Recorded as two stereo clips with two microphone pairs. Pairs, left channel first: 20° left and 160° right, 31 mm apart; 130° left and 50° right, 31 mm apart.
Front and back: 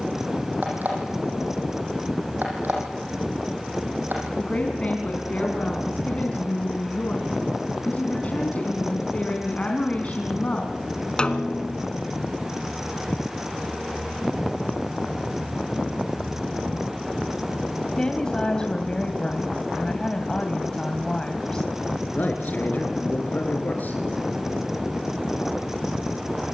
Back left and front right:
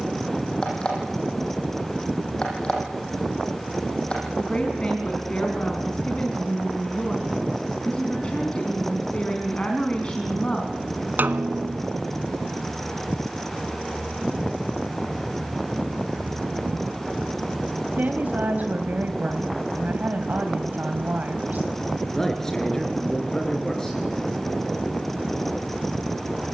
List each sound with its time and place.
0.6 s an alarm clock: 175° right, 8 m
4.4 s a woman speaking: 70° left, 4 m
11.2 s a snare drum: 40° right, 1.8 m
18.0 s a woman speaking: 40° right, 2.5 m
22.1 s a man speaking: 55° left, 5.5 m